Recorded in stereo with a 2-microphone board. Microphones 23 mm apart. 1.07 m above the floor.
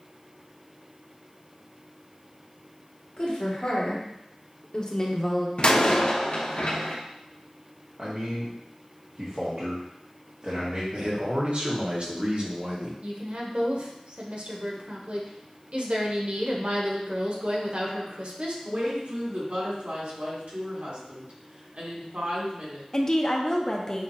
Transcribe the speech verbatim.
Good for her. It was an involuntary. I mean, he faltered. Then I made they had already surmised the reason why the... You can have both, said Mister Bird promptly. Is there any need of my little girl's going without her Christmas? Away flew the butterfly's wife to her husband, and in five minutes... Indeed, I will wed thee,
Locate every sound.
3.2 s a woman speaking: 60° left (ahead or behind), 2 m; by 5.5 s 5° right (ahead or behind), 0.6 m
5.6 s a door slam: 55° left (ahead or behind), 0.8 m
8.0 s a man speaking: 60° right (ahead or behind), 1.1 m
10.9 s a man speaking: 55° right (ahead or behind), 1.1 m
13.0 s a woman speaking: 55° right (ahead or behind), 1.0 m
18.6 s a woman speaking: 85° right, 1.7 m
22.9 s a woman speaking: 30° left (ahead or behind), 0.6 m